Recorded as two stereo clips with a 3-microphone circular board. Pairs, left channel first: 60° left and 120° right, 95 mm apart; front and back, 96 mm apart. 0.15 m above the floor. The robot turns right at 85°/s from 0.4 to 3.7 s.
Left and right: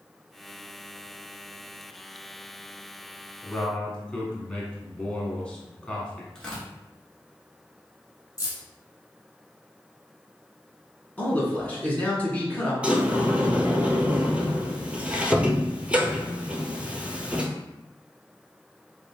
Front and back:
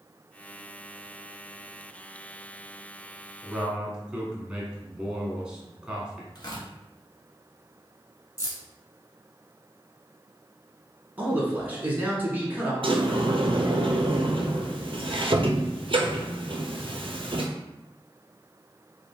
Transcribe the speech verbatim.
around the cook and make boil us some coffee. All the flesh is now to be cut up.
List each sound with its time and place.
3.4 s a man speaking: 95° left, 1.0 m; by 6.2 s 120° left, 1.0 m
6.3 s tearing paper: 25° right, 1.4 m
8.4 s keys jangling: 40° left, 1.1 m
11.2 s a man speaking: 120° left, 1.4 m
12.8 s a sliding door: 160° left, 0.7 m